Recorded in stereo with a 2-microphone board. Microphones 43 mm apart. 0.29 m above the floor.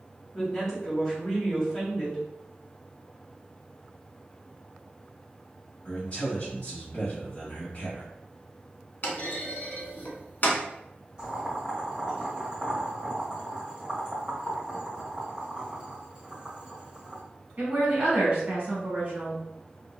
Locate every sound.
0.3 s a woman speaking: 10° left (ahead or behind), 1.9 m
5.8 s a man speaking: 35° left (ahead or behind), 1.4 m
9.0 s a clunk: 50° left (ahead or behind), 0.7 m
11.2 s boiling: 20° right (ahead or behind), 1.4 m
17.6 s a woman speaking: 35° right (ahead or behind), 1.4 m